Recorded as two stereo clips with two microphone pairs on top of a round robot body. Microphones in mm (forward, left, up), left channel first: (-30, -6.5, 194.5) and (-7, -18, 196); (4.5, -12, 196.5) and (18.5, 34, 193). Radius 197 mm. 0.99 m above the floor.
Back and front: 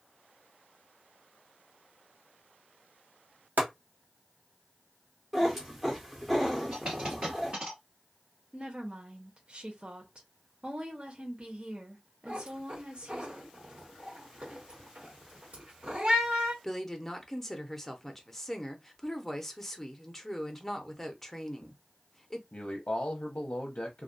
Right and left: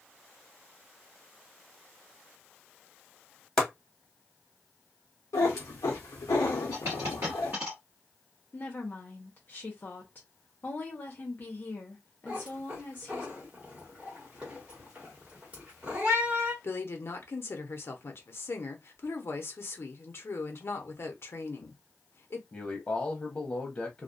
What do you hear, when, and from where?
3.6 s chopping: 25° right, 1.4 m
5.3 s a cat meowing: 105° right, 0.6 m
6.7 s a dropped coin: 25° left, 0.9 m
8.5 s a woman speaking: 65° right, 1.0 m
12.3 s a cat meowing: 10° left, 1.2 m
16.6 s a woman speaking: 130° right, 0.8 m
22.5 s a man speaking: 175° right, 0.7 m